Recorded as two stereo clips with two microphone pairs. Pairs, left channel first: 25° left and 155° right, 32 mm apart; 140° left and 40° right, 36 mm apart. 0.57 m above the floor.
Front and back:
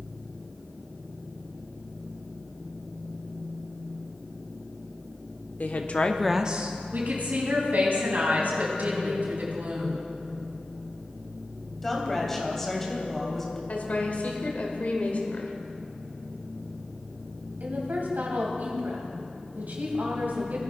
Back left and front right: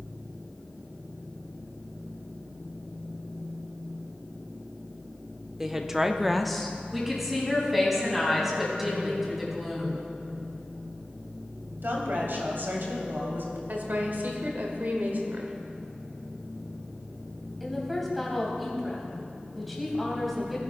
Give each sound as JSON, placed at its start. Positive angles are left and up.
{"t": 5.6, "sound": "a woman speaking", "azimuth_deg": 35, "distance_m": 1.2}
{"t": 6.9, "sound": "a woman speaking", "azimuth_deg": -125, "distance_m": 4.0}
{"t": 11.8, "sound": "a woman speaking", "azimuth_deg": -55, "distance_m": 2.5}
{"t": 13.7, "sound": "a woman speaking", "azimuth_deg": -15, "distance_m": 1.6}
{"t": 17.6, "sound": "a woman speaking", "azimuth_deg": -130, "distance_m": 3.0}